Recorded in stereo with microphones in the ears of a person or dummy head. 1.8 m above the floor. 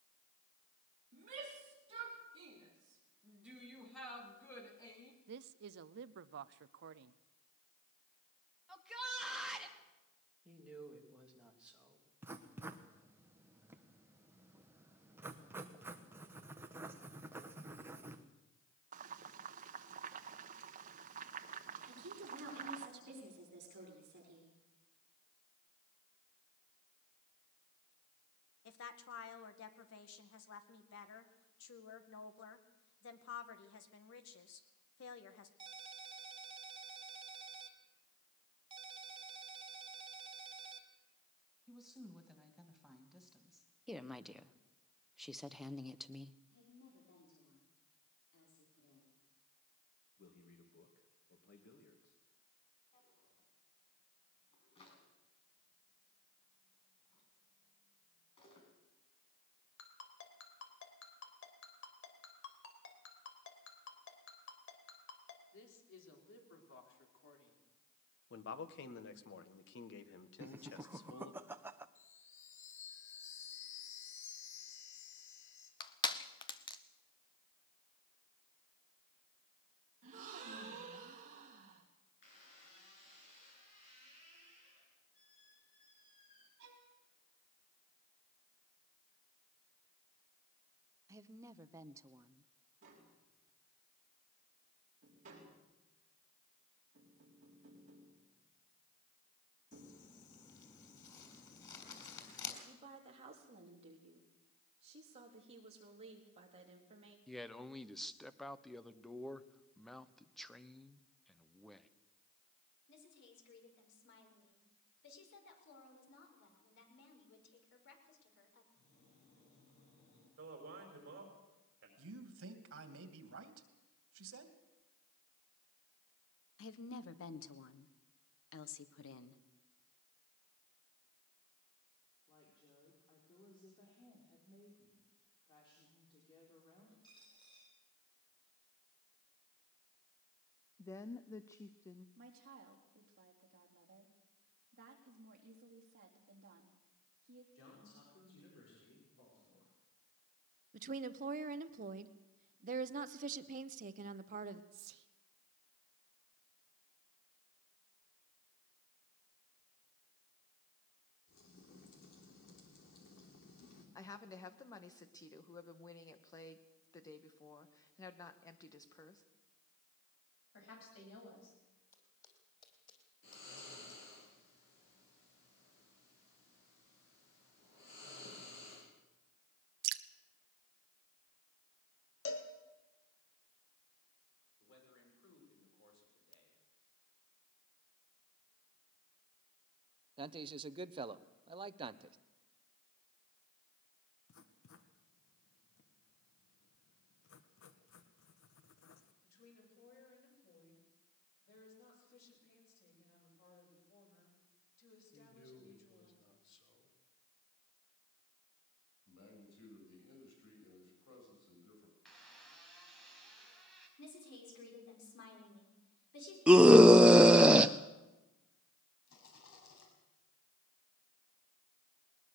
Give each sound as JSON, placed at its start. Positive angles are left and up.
{"t": 1.1, "sound": "a shout", "side_deg": -45, "distance_m": 5.5}
{"t": 5.3, "sound": "a man speaking", "side_deg": -70, "distance_m": 0.7}
{"t": 8.7, "sound": "a shout", "side_deg": -5, "distance_m": 2.5}
{"t": 10.4, "sound": "a man speaking", "side_deg": -5, "distance_m": 2.5}
{"t": 12.2, "sound": "writing", "side_deg": -15, "distance_m": 1.1}
{"t": 18.9, "sound": "boiling", "side_deg": -45, "distance_m": 1.1}
{"t": 21.9, "sound": "a woman speaking", "side_deg": -60, "distance_m": 7.5}
{"t": 28.6, "sound": "a woman speaking", "side_deg": 75, "distance_m": 1.9}
{"t": 35.6, "sound": "a ringtone", "side_deg": -30, "distance_m": 1.6}
{"t": 41.7, "sound": "a woman speaking", "side_deg": 0, "distance_m": 2.0}
{"t": 43.9, "sound": "a woman speaking", "side_deg": 0, "distance_m": 1.0}
{"t": 46.5, "sound": "a woman speaking", "side_deg": 75, "distance_m": 4.5}
{"t": 50.2, "sound": "a man speaking", "side_deg": 55, "distance_m": 2.5}
{"t": 52.9, "sound": "a drawer", "side_deg": 35, "distance_m": 4.5}
{"t": 59.8, "sound": "a ringtone", "side_deg": 65, "distance_m": 3.0}
{"t": 65.5, "sound": "a man speaking", "side_deg": 75, "distance_m": 4.0}
{"t": 68.3, "sound": "a man speaking", "side_deg": 65, "distance_m": 1.5}
{"t": 70.4, "sound": "laughter", "side_deg": -15, "distance_m": 0.9}
{"t": 72.0, "sound": "a chime", "side_deg": 45, "distance_m": 5.5}
{"t": 75.8, "sound": "crushing", "side_deg": 25, "distance_m": 0.8}
{"t": 80.0, "sound": "a gasp", "side_deg": -50, "distance_m": 2.5}
{"t": 82.2, "sound": "a squeak", "side_deg": 45, "distance_m": 6.0}
{"t": 86.6, "sound": "a violin", "side_deg": -70, "distance_m": 3.5}
{"t": 91.1, "sound": "a woman speaking", "side_deg": -15, "distance_m": 0.9}
{"t": 92.8, "sound": "tapping", "side_deg": -50, "distance_m": 3.5}
{"t": 99.7, "sound": "crumpling", "side_deg": 20, "distance_m": 3.5}
{"t": 102.6, "sound": "a woman speaking", "side_deg": -35, "distance_m": 3.0}
{"t": 107.3, "sound": "a man speaking", "side_deg": 0, "distance_m": 0.9}
{"t": 112.9, "sound": "a woman speaking", "side_deg": 70, "distance_m": 5.0}
{"t": 118.8, "sound": "breathing", "side_deg": 45, "distance_m": 10.0}
{"t": 120.4, "sound": "a man speaking", "side_deg": -60, "distance_m": 5.5}
{"t": 122.0, "sound": "a man speaking", "side_deg": -85, "distance_m": 2.5}
{"t": 126.6, "sound": "a woman speaking", "side_deg": 80, "distance_m": 1.3}
{"t": 132.3, "sound": "a woman speaking", "side_deg": 30, "distance_m": 4.0}
{"t": 137.0, "sound": "a dropped coin", "side_deg": 30, "distance_m": 6.0}
{"t": 140.8, "sound": "a woman speaking", "side_deg": 20, "distance_m": 0.6}
{"t": 142.2, "sound": "a woman speaking", "side_deg": -55, "distance_m": 3.5}
{"t": 147.6, "sound": "a man speaking", "side_deg": 85, "distance_m": 6.0}
{"t": 150.7, "sound": "a woman speaking", "side_deg": -45, "distance_m": 0.9}
{"t": 154.7, "sound": "whispering", "side_deg": -70, "distance_m": 0.8}
{"t": 161.3, "sound": "a crack", "side_deg": 60, "distance_m": 3.5}
{"t": 163.9, "sound": "a woman speaking", "side_deg": 20, "distance_m": 1.5}
{"t": 170.5, "sound": "a woman speaking", "side_deg": 85, "distance_m": 9.5}
{"t": 171.9, "sound": "footsteps", "side_deg": 15, "distance_m": 3.5}
{"t": 173.2, "sound": "snoring", "side_deg": 75, "distance_m": 9.5}
{"t": 179.8, "sound": "dripping", "side_deg": -60, "distance_m": 0.5}
{"t": 182.2, "sound": "a cowbell", "side_deg": 75, "distance_m": 3.0}
{"t": 184.6, "sound": "a man speaking", "side_deg": 70, "distance_m": 7.0}
{"t": 186.3, "sound": "a ringtone", "side_deg": 5, "distance_m": 1.8}
{"t": 190.2, "sound": "a man speaking", "side_deg": -30, "distance_m": 0.7}
{"t": 194.3, "sound": "writing", "side_deg": 75, "distance_m": 1.6}
{"t": 199.2, "sound": "a woman speaking", "side_deg": 55, "distance_m": 8.0}
{"t": 205.1, "sound": "a man speaking", "side_deg": 70, "distance_m": 6.0}
{"t": 209.1, "sound": "a man speaking", "side_deg": 70, "distance_m": 8.0}
{"t": 212.1, "sound": "a squeak", "side_deg": -5, "distance_m": 5.0}
{"t": 214.0, "sound": "a woman speaking", "side_deg": 70, "distance_m": 6.0}
{"t": 216.5, "sound": "a scream", "side_deg": -5, "distance_m": 0.5}
{"t": 219.1, "sound": "a rattle", "side_deg": 80, "distance_m": 7.0}